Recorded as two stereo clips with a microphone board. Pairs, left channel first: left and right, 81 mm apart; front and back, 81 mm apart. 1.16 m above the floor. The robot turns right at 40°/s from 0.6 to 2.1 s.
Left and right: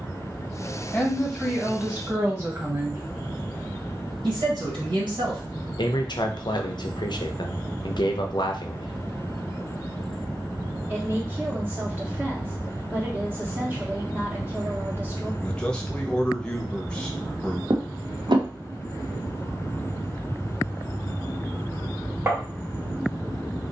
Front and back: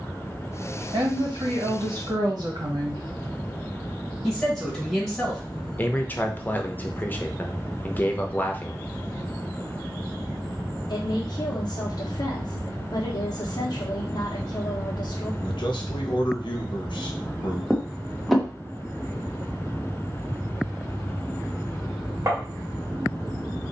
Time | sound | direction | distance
0.9 | a woman speaking | 165° left | 1.4 m
4.2 | a man speaking | 80° right | 1.8 m
5.8 | a man speaking | 65° left | 0.6 m
10.9 | a woman speaking | 20° right | 1.1 m
15.4 | a man speaking | 10° left | 0.9 m
17.7 | dishes clattering | 90° right | 0.8 m
22.3 | tapping | 140° right | 1.3 m